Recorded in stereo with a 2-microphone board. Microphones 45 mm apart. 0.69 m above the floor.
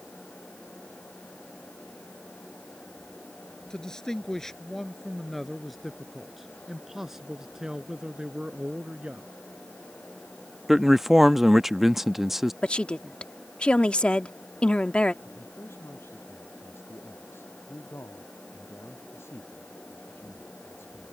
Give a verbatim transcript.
To distinguish one from another was difficult, impossible to tell whether they were old or young. Certain reforms on which Vincent insisted. But she didn't. She only said, in her embarrassment,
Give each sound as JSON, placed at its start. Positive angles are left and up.
{"t": 3.7, "sound": "a man speaking", "side_deg": 15}
{"t": 10.7, "sound": "a man speaking", "side_deg": -5}
{"t": 12.6, "sound": "a woman speaking", "side_deg": 25}
{"t": 15.2, "sound": "a man speaking", "side_deg": 60}